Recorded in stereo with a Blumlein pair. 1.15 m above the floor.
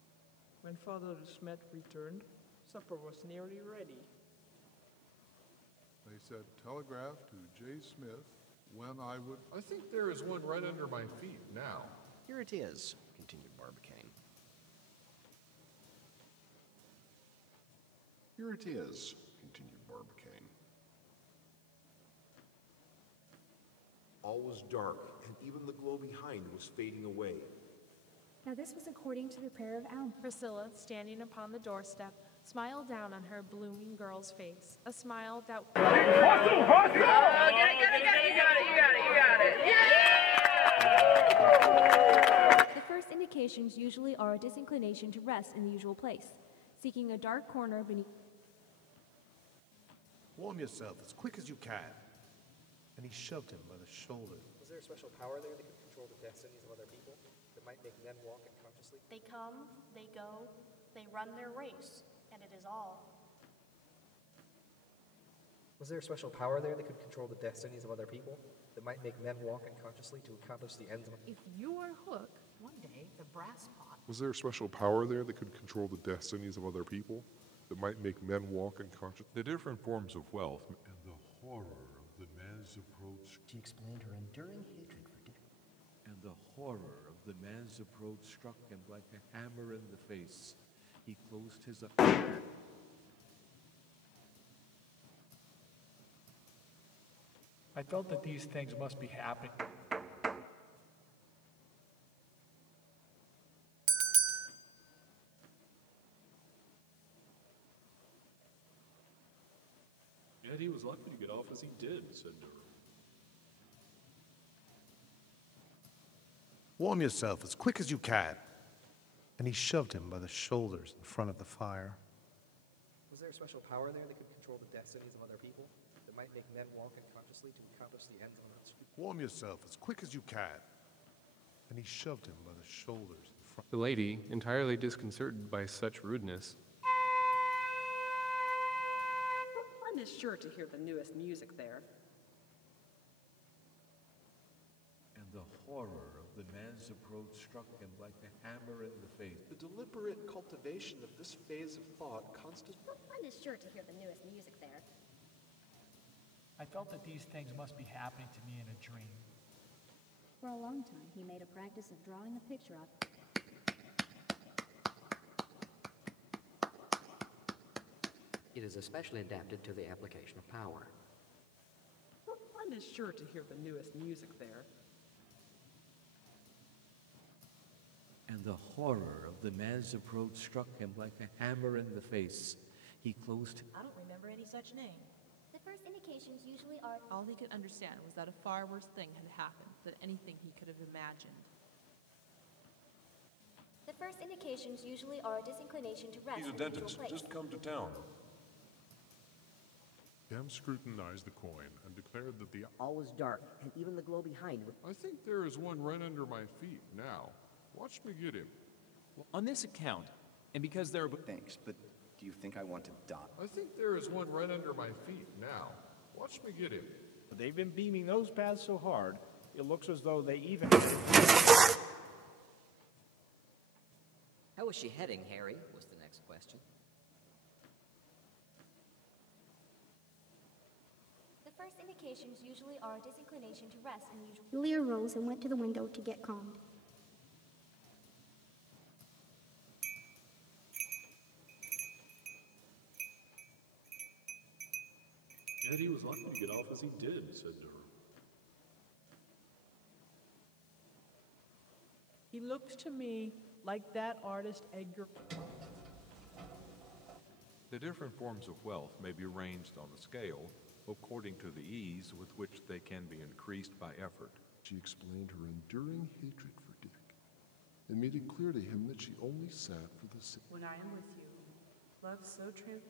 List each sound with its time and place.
0.6 s a woman speaking: 55° left, 1.1 m; by 4.1 s 25° right, 1.9 m
6.0 s a man speaking: 5° right, 1.1 m
9.5 s a man speaking: 55° right, 1.9 m
12.3 s a man speaking: 40° right, 0.6 m
18.4 s a man speaking: 15° right, 1.6 m
24.2 s a man speaking: 55° left, 1.6 m
28.4 s a woman speaking: 20° right, 1.6 m
30.2 s a woman speaking: 5° left, 1.1 m
35.8 s a shout: 30° left, 0.6 m
42.8 s a woman speaking: 55° left, 0.6 m
50.4 s a man speaking: 25° right, 1.4 m
54.6 s a man speaking: straight ahead, 2.5 m
59.1 s a woman speaking: 10° right, 2.5 m
65.8 s a man speaking: 20° left, 1.9 m
71.3 s a woman speaking: 40° right, 0.5 m
72.6 s a woman speaking: 30° right, 2.0 m
74.1 s a man speaking: 15° right, 0.5 m
79.3 s a man speaking: 25° right, 0.7 m
80.8 s a man speaking: 5° left, 2.5 m
83.5 s a man speaking: straight ahead, 2.5 m
86.0 s a man speaking: 20° right, 1.3 m
92.0 s hammering: 25° left, 0.7 m
97.8 s a man speaking: 15° left, 2.0 m
99.6 s knocking: 15° right, 0.7 m
103.9 s a bell: 35° right, 1.3 m
110.4 s a man speaking: 60° right, 1.3 m
116.8 s a man speaking: 15° left, 0.5 m
123.1 s a man speaking: 65° right, 0.9 m
129.0 s a man speaking: 35° left, 0.7 m
133.7 s a man speaking: 10° right, 0.6 m
136.8 s a flute: straight ahead, 2.5 m
139.6 s a woman speaking: 45° left, 1.5 m
145.2 s a man speaking: 10° left, 2 m
149.5 s a man speaking: straight ahead, 2.5 m
152.9 s a woman speaking: 40° left, 1.3 m
156.6 s a man speaking: straight ahead, 2.5 m
160.4 s a woman speaking: straight ahead, 1.8 m
163.0 s a clap: 10° right, 0.7 m
168.6 s a man speaking: 35° left, 1.6 m
172.3 s a woman speaking: 35° left, 1.0 m
178.3 s a man speaking: 55° right, 0.8 m
183.7 s a man speaking: 60° right, 1.5 m
185.5 s a woman speaking: 55° right, 1.7 m
187.1 s a woman speaking: 60° right, 0.6 m
193.9 s a woman speaking: 20° left, 1.8 m
196.3 s a man speaking: 5° left, 2 m
200.3 s a man speaking: 40° left, 0.7 m
202.8 s a man speaking: 50° left, 0.6 m
204.8 s a man speaking: 50° left, 0.8 m
209.3 s a man speaking: 45° left, 0.7 m
211.3 s a man speaking: 15° right, 1.8 m
213.4 s a man speaking: 60° left, 1.7 m
217.3 s a man speaking: 55° left, 0.7 m
220.6 s crushing: 20° right, 0.7 m
224.6 s a man speaking: 50° right, 1.2 m
231.4 s a woman speaking: 20° right, 2 m
234.5 s a woman speaking: 10° right, 1.8 m
239.8 s a bell: 25° right, 0.6 m
245.6 s a man speaking: 65° right, 1.1 m
252.3 s a woman speaking: straight ahead, 1.2 m
255.2 s a sliding door: 30° right, 2.0 m
257.7 s a man speaking: 5° left, 1.3 m
264.6 s a man speaking: 55° left, 1.0 m
270.5 s a woman speaking: 60° right, 2 m